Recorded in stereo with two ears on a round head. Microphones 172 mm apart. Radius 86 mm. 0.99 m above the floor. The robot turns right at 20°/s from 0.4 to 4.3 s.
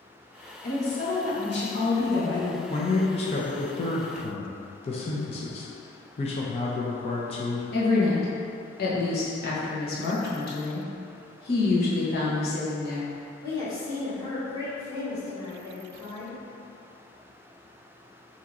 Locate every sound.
0.6 s a woman speaking: 70° left, 1.4 m; by 2.6 s 105° left, 1.4 m
2.7 s a man speaking: 70° left, 0.6 m; by 7.6 s 100° left, 0.6 m
7.7 s a woman speaking: 55° left (ahead or behind), 1.3 m
13.4 s a woman speaking: 20° left (ahead or behind), 1.9 m